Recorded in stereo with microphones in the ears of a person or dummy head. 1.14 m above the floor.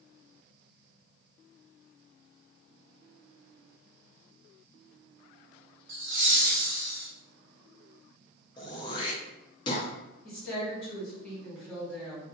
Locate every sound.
5.9 s laughter: 65° right (ahead or behind), 1.5 m; by 7.1 s 20° right (ahead or behind), 0.7 m
8.6 s throat clearing: 25° left (ahead or behind), 0.5 m
10.2 s a woman speaking: 5° left (ahead or behind), 1.4 m